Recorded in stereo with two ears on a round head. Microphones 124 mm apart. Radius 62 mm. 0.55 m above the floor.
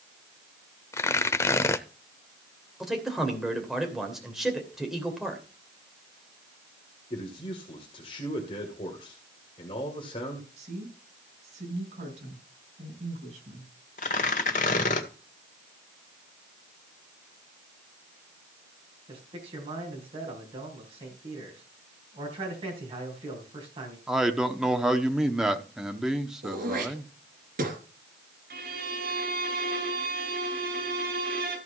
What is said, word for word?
I'll take the hummingbird apart at once and ship it to Eagle Park. It is useless to shoe a dead horse, and all the sound... See? Sydney Carton, an Englishman. Just fix your mind instead on the dome of Saint Peter's. Or try to fancy how you'll feel the first time... I don't know how you mean that, Andy, says I.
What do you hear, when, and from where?
0.9 s tearing paper: 20° left (ahead or behind), 0.6 m
2.8 s a man speaking: centre (ahead or behind), 2.5 m
7.1 s a man speaking: 40° left (ahead or behind), 2.5 m
10.6 s a woman speaking: 50° right (ahead or behind), 5.5 m
14.0 s tearing paper: 60° left (ahead or behind), 1.5 m
19.1 s a man speaking: 40° right (ahead or behind), 4 m
24.1 s a man speaking: 5° right (ahead or behind), 1.0 m
26.4 s throat clearing: 65° right (ahead or behind), 3 m
28.5 s a violin: 75° right (ahead or behind), 4 m